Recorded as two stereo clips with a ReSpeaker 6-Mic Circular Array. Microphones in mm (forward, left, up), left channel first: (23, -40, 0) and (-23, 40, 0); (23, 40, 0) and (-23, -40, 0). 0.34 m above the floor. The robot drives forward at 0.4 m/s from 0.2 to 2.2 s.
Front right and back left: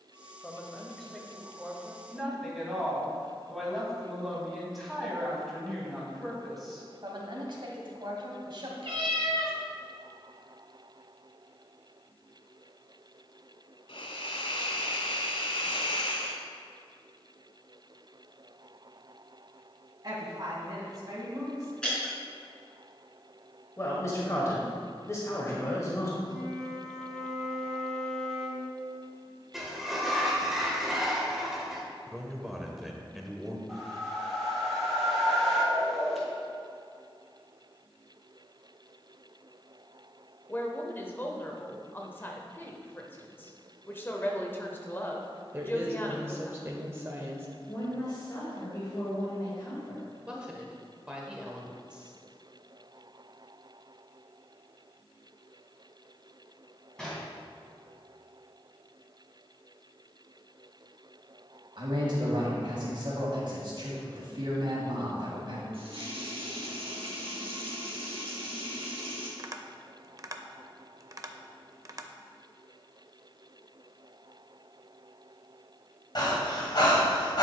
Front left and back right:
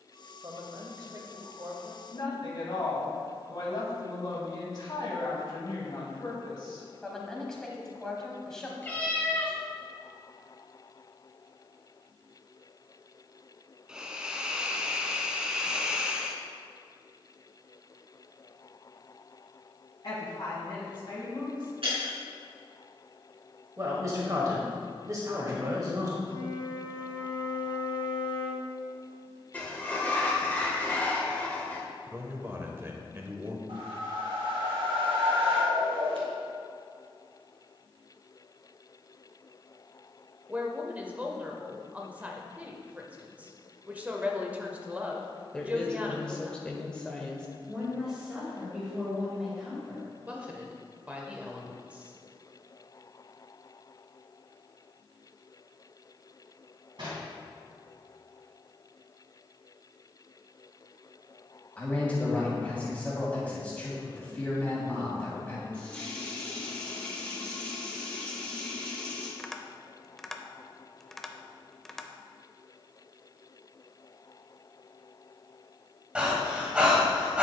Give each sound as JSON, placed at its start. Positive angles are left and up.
{"t": 0.4, "sound": "a woman speaking", "azimuth_deg": -130, "distance_m": 1.1}
{"t": 2.1, "sound": "a woman speaking", "azimuth_deg": 30, "distance_m": 2.5}
{"t": 7.0, "sound": "a woman speaking", "azimuth_deg": 145, "distance_m": 1.6}
{"t": 8.8, "sound": "a cat meowing", "azimuth_deg": 130, "distance_m": 1.4}
{"t": 13.9, "sound": "a hiss", "azimuth_deg": -40, "distance_m": 0.9}
{"t": 20.0, "sound": "a woman speaking", "azimuth_deg": 80, "distance_m": 2.0}
{"t": 21.8, "sound": "breaking glass", "azimuth_deg": -140, "distance_m": 2.5}
{"t": 23.8, "sound": "a man speaking", "azimuth_deg": -95, "distance_m": 1.3}
{"t": 26.3, "sound": "a flute", "azimuth_deg": 25, "distance_m": 1.8}
{"t": 29.5, "sound": "a sliding door", "azimuth_deg": 40, "distance_m": 1.3}
{"t": 32.0, "sound": "a man speaking", "azimuth_deg": -155, "distance_m": 0.9}
{"t": 33.7, "sound": "a whoosh", "azimuth_deg": -150, "distance_m": 2.0}
{"t": 40.5, "sound": "a woman speaking", "azimuth_deg": -70, "distance_m": 0.9}
{"t": 45.5, "sound": "a woman speaking", "azimuth_deg": 125, "distance_m": 1.0}
{"t": 47.7, "sound": "a woman speaking", "azimuth_deg": -40, "distance_m": 2.0}
{"t": 50.3, "sound": "a woman speaking", "azimuth_deg": -175, "distance_m": 1.2}
{"t": 57.0, "sound": "knocking", "azimuth_deg": -140, "distance_m": 3.0}
{"t": 61.8, "sound": "a man speaking", "azimuth_deg": 130, "distance_m": 2.5}
{"t": 65.7, "sound": "a running tap", "azimuth_deg": 135, "distance_m": 2.5}
{"t": 69.4, "sound": "tapping", "azimuth_deg": 145, "distance_m": 0.5}
{"t": 76.2, "sound": "breathing", "azimuth_deg": -45, "distance_m": 2.0}